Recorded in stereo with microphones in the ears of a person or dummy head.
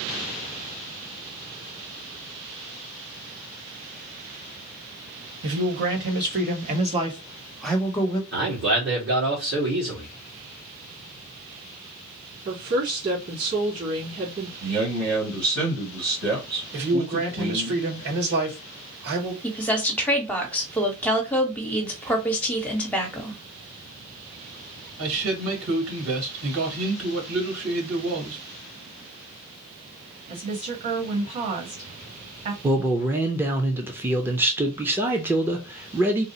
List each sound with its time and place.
5.4 s a man speaking: 70° right (ahead or behind), 1.4 m; by 8.2 s 20° left (ahead or behind), 0.9 m
8.3 s a man speaking: 65° right (ahead or behind), 1.6 m
12.4 s a woman speaking: 50° right (ahead or behind), 2.5 m
14.6 s a man speaking: 85° right, 1.7 m
16.7 s a man speaking: 65° right (ahead or behind), 2 m
19.4 s a woman speaking: centre (ahead or behind), 1.0 m
25.0 s a man speaking: 80° right, 2 m
30.3 s a woman speaking: 40° right (ahead or behind), 1.1 m
32.6 s a man speaking: 15° right (ahead or behind), 0.5 m